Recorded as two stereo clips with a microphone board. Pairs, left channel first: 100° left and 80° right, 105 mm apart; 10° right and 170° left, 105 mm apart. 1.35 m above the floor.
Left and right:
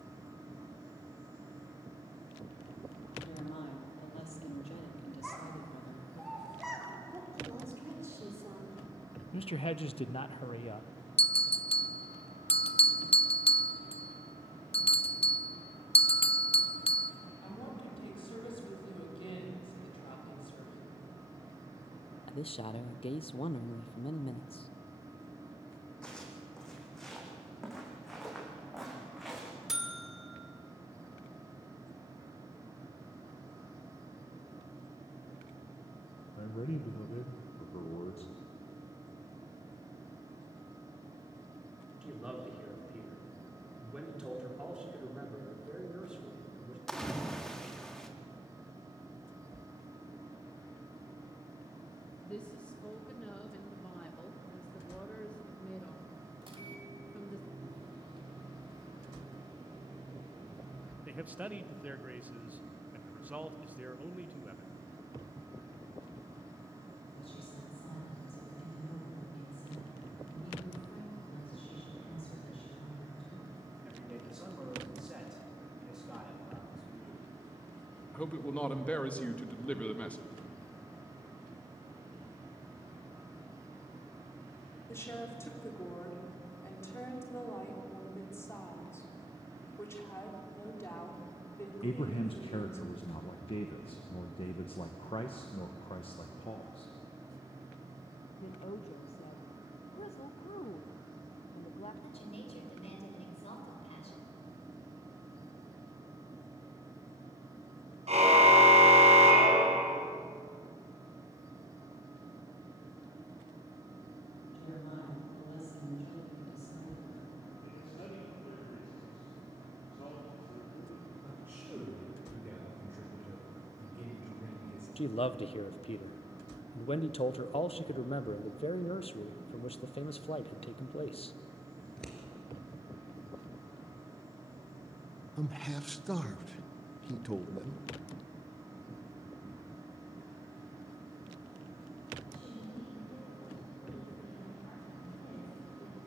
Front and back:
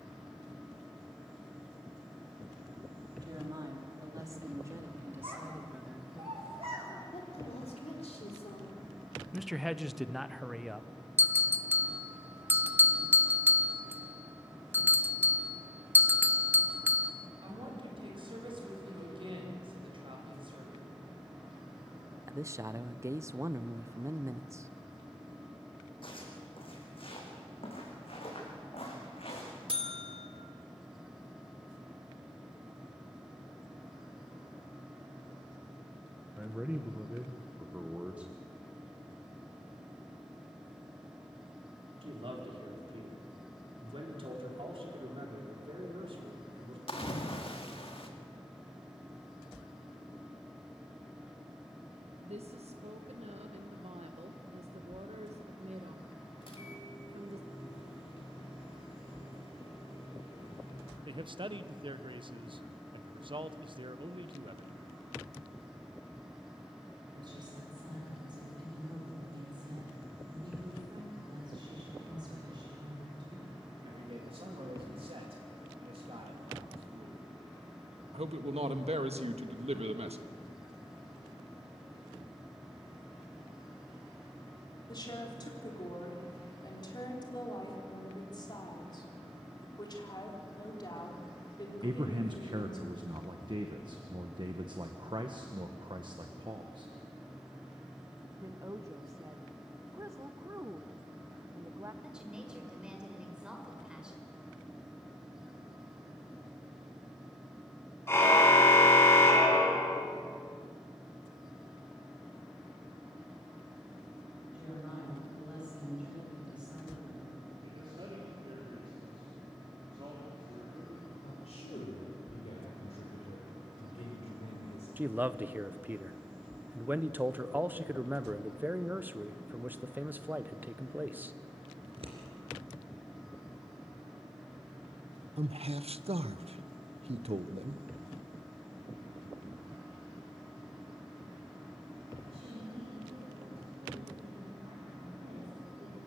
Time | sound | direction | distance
3.2 | a woman speaking | 120° left | 3.5 m
5.2 | a child speaking | 165° right | 7 m
7.1 | a woman speaking | 15° right | 4.5 m
9.3 | a man speaking | 80° left | 0.7 m
11.2 | a bell | 100° left | 0.7 m
17.4 | a woman speaking | 135° left | 5.5 m
22.3 | a man speaking | 110° left | 0.5 m
26.0 | footsteps | 20° left | 5 m
29.7 | a buzzer | 165° right | 2.0 m
36.4 | a man speaking | 90° left | 1.1 m
42.0 | a man speaking | 160° right | 4 m
46.9 | a splash | 15° left | 2 m
52.2 | a woman speaking | straight behind | 1.1 m
56.4 | a microwave | 40° right | 3 m
61.0 | a man speaking | 150° right | 0.9 m
67.1 | a woman speaking | 125° left | 4.5 m
73.8 | a man speaking | 160° right | 3 m
78.1 | a man speaking | straight behind | 1.3 m
84.9 | a woman speaking | 35° left | 3.5 m
91.8 | a man speaking | 130° left | 1.2 m
98.4 | a woman speaking | 110° left | 0.6 m
102.0 | a woman speaking | 85° left | 4.5 m
108.1 | a car horn | 80° right | 5 m
114.5 | a woman speaking | 90° left | 8 m
117.6 | a man speaking | 130° left | 3.5 m
121.2 | a man speaking | 10° right | 4.5 m
125.0 | a man speaking | 100° left | 0.8 m
131.8 | scissors | 175° right | 3 m
135.4 | a man speaking | 170° right | 0.7 m
142.2 | a woman speaking | 145° left | 4 m